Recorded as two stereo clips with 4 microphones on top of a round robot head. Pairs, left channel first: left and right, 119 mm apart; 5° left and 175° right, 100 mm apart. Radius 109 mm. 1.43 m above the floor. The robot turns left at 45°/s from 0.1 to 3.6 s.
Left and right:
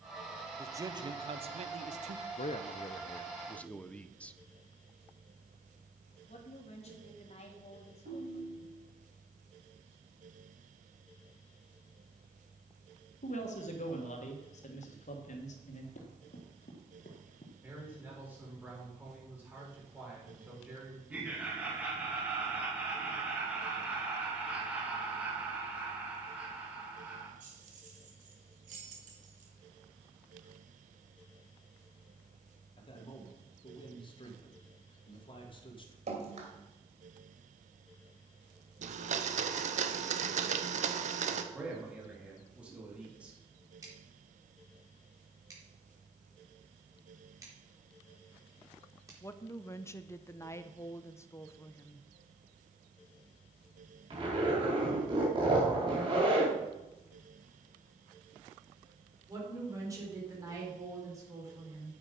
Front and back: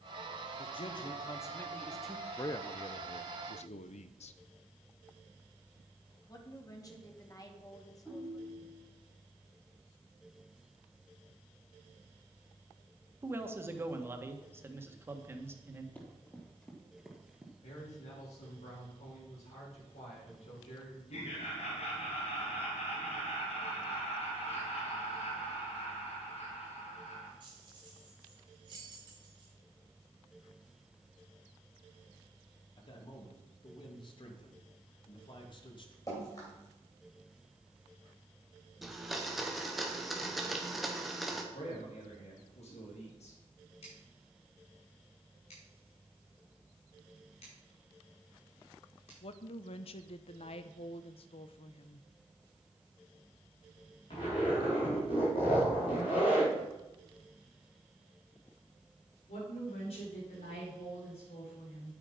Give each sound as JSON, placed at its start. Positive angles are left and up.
{"t": 0.6, "sound": "a man speaking", "azimuth_deg": -20, "distance_m": 1.1}
{"t": 2.4, "sound": "a man speaking", "azimuth_deg": 65, "distance_m": 0.7}
{"t": 6.3, "sound": "a woman speaking", "azimuth_deg": 60, "distance_m": 2.5}
{"t": 8.1, "sound": "a ringtone", "azimuth_deg": -75, "distance_m": 6.5}
{"t": 13.2, "sound": "a man speaking", "azimuth_deg": 120, "distance_m": 1.7}
{"t": 15.9, "sound": "running footsteps", "azimuth_deg": 75, "distance_m": 2.5}
{"t": 17.6, "sound": "a man speaking", "azimuth_deg": -15, "distance_m": 5.5}
{"t": 21.1, "sound": "laughter", "azimuth_deg": -10, "distance_m": 2.5}
{"t": 27.4, "sound": "keys jangling", "azimuth_deg": -120, "distance_m": 1.9}
{"t": 32.8, "sound": "a man speaking", "azimuth_deg": 45, "distance_m": 2.5}
{"t": 36.1, "sound": "dripping", "azimuth_deg": -65, "distance_m": 2.5}
{"t": 38.8, "sound": "a blender", "azimuth_deg": -85, "distance_m": 1.1}
{"t": 41.5, "sound": "a man speaking", "azimuth_deg": -10, "distance_m": 3.5}
{"t": 43.8, "sound": "scissors", "azimuth_deg": -30, "distance_m": 4.5}
{"t": 49.2, "sound": "a woman speaking", "azimuth_deg": 25, "distance_m": 0.5}
{"t": 54.1, "sound": "a zipper", "azimuth_deg": -45, "distance_m": 4.0}
{"t": 59.3, "sound": "a woman speaking", "azimuth_deg": -30, "distance_m": 5.0}